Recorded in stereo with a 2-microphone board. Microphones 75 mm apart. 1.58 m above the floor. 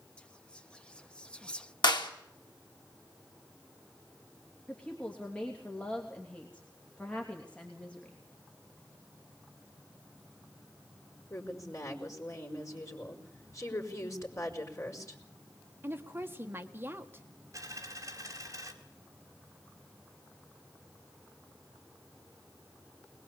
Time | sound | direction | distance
0.2 | whispering | 10° left (ahead or behind) | 1.0 m
1.8 | a clap | 75° left (ahead or behind) | 2 m
4.7 | a woman speaking | 15° left (ahead or behind) | 3 m
11.3 | a woman speaking | 40° left (ahead or behind) | 5.5 m
15.8 | a woman speaking | 30° right (ahead or behind) | 1.7 m
17.5 | a dropped coin | 45° right (ahead or behind) | 3.5 m